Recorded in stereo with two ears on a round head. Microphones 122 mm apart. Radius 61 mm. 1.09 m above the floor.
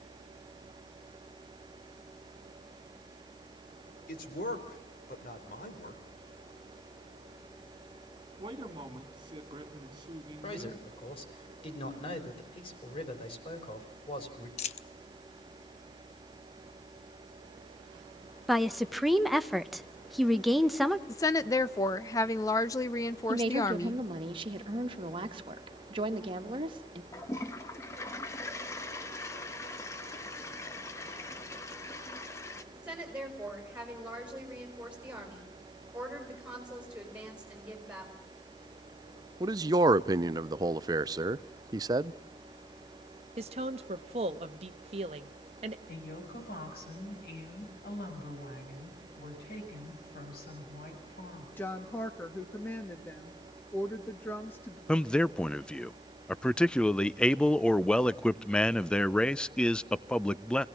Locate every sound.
4.1 s a man speaking: 75° left (ahead or behind), 4 m
8.4 s a man speaking: 30° right (ahead or behind), 3 m
10.4 s a man speaking: 45° left (ahead or behind), 4 m
14.6 s a dropped coin: 50° left (ahead or behind), 0.6 m
18.5 s a woman speaking: centre (ahead or behind), 0.7 m
21.1 s a woman speaking: 25° left (ahead or behind), 0.7 m
23.3 s a woman speaking: 40° right (ahead or behind), 1.6 m
27.1 s a toilet flushing: 20° left (ahead or behind), 1.1 m
32.7 s a woman speaking: 10° right (ahead or behind), 6 m
39.4 s a man speaking: 30° right (ahead or behind), 0.5 m
43.4 s a woman speaking: 45° right (ahead or behind), 1.1 m
45.9 s a woman speaking: 75° left (ahead or behind), 8 m
51.6 s a woman speaking: 15° left (ahead or behind), 1.3 m
54.9 s a man speaking: 5° left (ahead or behind), 0.5 m